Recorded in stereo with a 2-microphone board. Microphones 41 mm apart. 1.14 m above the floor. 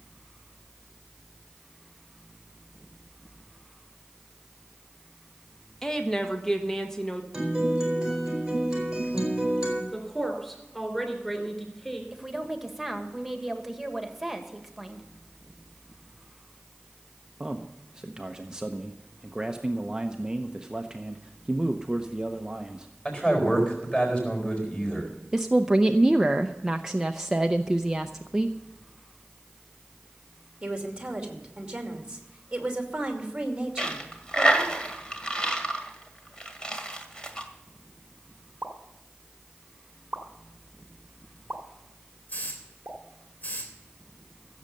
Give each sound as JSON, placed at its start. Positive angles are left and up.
{"t": 5.8, "sound": "a woman speaking", "side_deg": 10, "distance_m": 1.4}
{"t": 7.3, "sound": "a guitar", "side_deg": -20, "distance_m": 4.0}
{"t": 9.9, "sound": "a woman speaking", "side_deg": 5, "distance_m": 3.5}
{"t": 12.1, "sound": "a woman speaking", "side_deg": 0, "distance_m": 1.6}
{"t": 17.4, "sound": "a man speaking", "side_deg": -20, "distance_m": 0.8}
{"t": 23.1, "sound": "a man speaking", "side_deg": 25, "distance_m": 4.5}
{"t": 25.3, "sound": "a woman speaking", "side_deg": -15, "distance_m": 0.6}
{"t": 30.6, "sound": "a woman speaking", "side_deg": -20, "distance_m": 2.5}
{"t": 33.8, "sound": "a dropped coin", "side_deg": 15, "distance_m": 1.7}
{"t": 38.6, "sound": "a pop", "side_deg": -40, "distance_m": 2.0}
{"t": 42.3, "sound": "a hiss", "side_deg": 35, "distance_m": 3.0}